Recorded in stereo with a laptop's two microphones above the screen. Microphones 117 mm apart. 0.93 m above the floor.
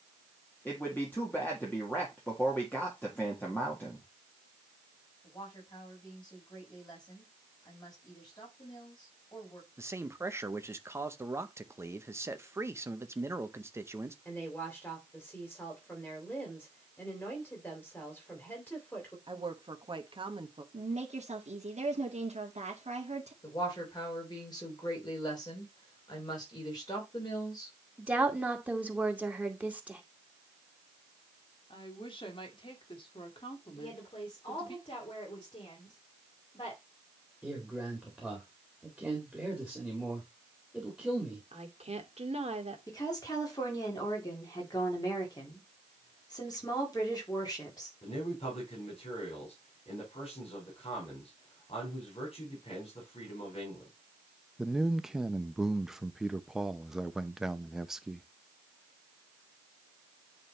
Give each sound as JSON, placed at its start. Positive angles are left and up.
{"t": 0.7, "sound": "a man speaking", "side_deg": 15, "distance_m": 1.6}
{"t": 5.2, "sound": "a woman speaking", "side_deg": 35, "distance_m": 4.5}
{"t": 9.8, "sound": "a man speaking", "side_deg": -20, "distance_m": 0.7}
{"t": 14.2, "sound": "a woman speaking", "side_deg": 15, "distance_m": 3.0}
{"t": 19.3, "sound": "a woman speaking", "side_deg": -45, "distance_m": 1.3}
{"t": 20.7, "sound": "a woman speaking", "side_deg": -70, "distance_m": 1.8}
{"t": 23.4, "sound": "a woman speaking", "side_deg": 35, "distance_m": 3.5}
{"t": 28.0, "sound": "a woman speaking", "side_deg": -15, "distance_m": 2.0}
{"t": 31.7, "sound": "a woman speaking", "side_deg": 45, "distance_m": 1.8}
{"t": 33.8, "sound": "a woman speaking", "side_deg": 45, "distance_m": 2.5}
{"t": 37.4, "sound": "a man speaking", "side_deg": -5, "distance_m": 2.0}
{"t": 41.5, "sound": "a woman speaking", "side_deg": -65, "distance_m": 2.0}
{"t": 42.9, "sound": "a woman speaking", "side_deg": 35, "distance_m": 2.5}
{"t": 48.0, "sound": "a man speaking", "side_deg": 60, "distance_m": 4.0}
{"t": 54.6, "sound": "a man speaking", "side_deg": -5, "distance_m": 0.8}